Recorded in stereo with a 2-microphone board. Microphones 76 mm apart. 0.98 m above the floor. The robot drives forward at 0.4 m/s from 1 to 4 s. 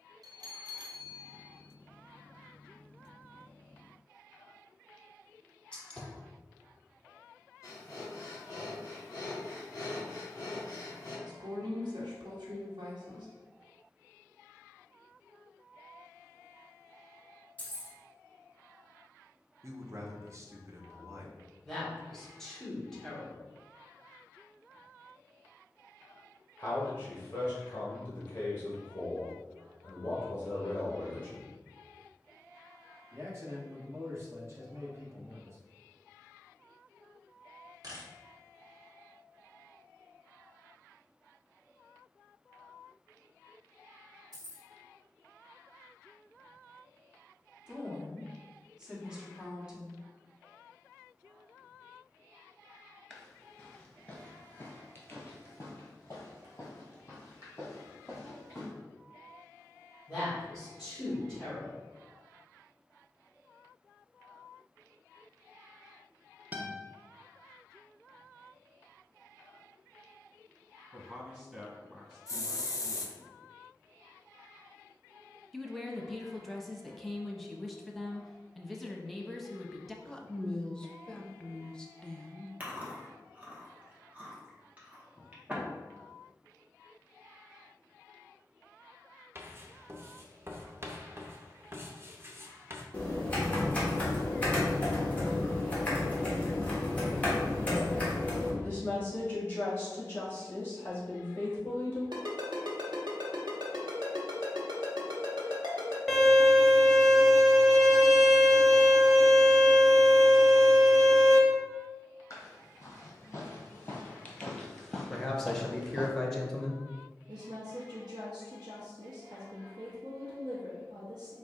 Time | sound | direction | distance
0.2 | a bell | 60° right (ahead or behind) | 0.6 m
5.7 | a gunshot | 15° left (ahead or behind) | 0.8 m
7.6 | breathing | 45° left (ahead or behind) | 2.0 m
11.3 | a woman speaking | 75° right (ahead or behind) | 1.4 m
17.6 | keys jangling | 25° left (ahead or behind) | 0.8 m
19.6 | a man speaking | 40° right (ahead or behind) | 0.6 m
21.6 | a woman speaking | 5° left (ahead or behind) | 1.2 m
26.6 | a man speaking | 30° left (ahead or behind) | 1.1 m
33.1 | a man speaking | 35° right (ahead or behind) | 1.3 m
37.8 | a camera shutter | 55° right (ahead or behind) | 1.1 m
44.3 | keys jangling | 60° right (ahead or behind) | 1.3 m
47.7 | a woman speaking | 10° right (ahead or behind) | 1.4 m
53.1 | footsteps | centre (ahead or behind) | 1.0 m
60.1 | a woman speaking | 10° left (ahead or behind) | 1.4 m
66.5 | a guitar | 20° right (ahead or behind) | 0.6 m
70.9 | a man speaking | 20° right (ahead or behind) | 1.3 m
72.3 | a hiss | 45° left (ahead or behind) | 0.6 m
75.5 | a woman speaking | centre (ahead or behind) | 0.7 m
80.0 | a woman speaking | 10° left (ahead or behind) | 0.5 m
82.6 | chewing | 20° right (ahead or behind) | 0.9 m
89.3 | writing | 35° right (ahead or behind) | 0.5 m
92.9 | typing on a keyboard | 20° left (ahead or behind) | 1.1 m
98.6 | a woman speaking | 25° left (ahead or behind) | 2.0 m
102.1 | a ringtone | 85° right | 1.1 m
106.1 | a violin | centre (ahead or behind) | 0.8 m
112.3 | footsteps | 40° left (ahead or behind) | 1.8 m
115.1 | a man speaking | 5° left (ahead or behind) | 0.6 m
117.3 | a woman speaking | 75° right (ahead or behind) | 1.0 m